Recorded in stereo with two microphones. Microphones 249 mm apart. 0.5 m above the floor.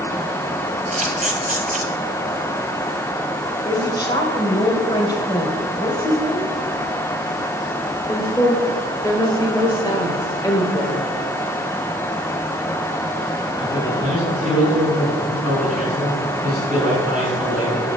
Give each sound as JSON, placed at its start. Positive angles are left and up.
{"t": 0.9, "sound": "a camera shutter", "side_deg": -30, "distance_m": 1.3}
{"t": 3.6, "sound": "a woman speaking", "side_deg": 15, "distance_m": 2.0}
{"t": 8.1, "sound": "a woman speaking", "side_deg": 15, "distance_m": 1.3}
{"t": 13.6, "sound": "a man speaking", "side_deg": -30, "distance_m": 5.0}